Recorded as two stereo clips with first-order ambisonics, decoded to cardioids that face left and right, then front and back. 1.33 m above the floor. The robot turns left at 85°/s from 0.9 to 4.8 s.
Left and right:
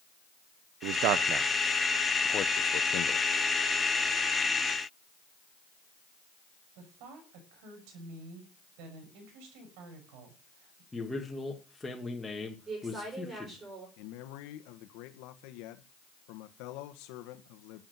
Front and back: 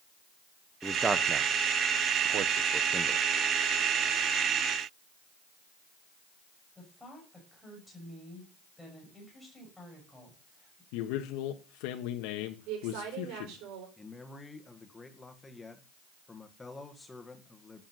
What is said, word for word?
It is dark now. Torches were kindled. The thought occurred to me that an interesting article. The original family name the was exciting national in memory of the great Lafayette from a fellow servant of liberty.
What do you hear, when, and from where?
0.8 s a man speaking: 90° right, 0.9 m; by 3.2 s 70° left, 0.9 m
6.8 s a woman speaking: 90° right, 6.5 m
10.9 s a man speaking: 10° left, 1.4 m
12.7 s a woman speaking: 160° right, 5.5 m
14.0 s a man speaking: 80° left, 1.4 m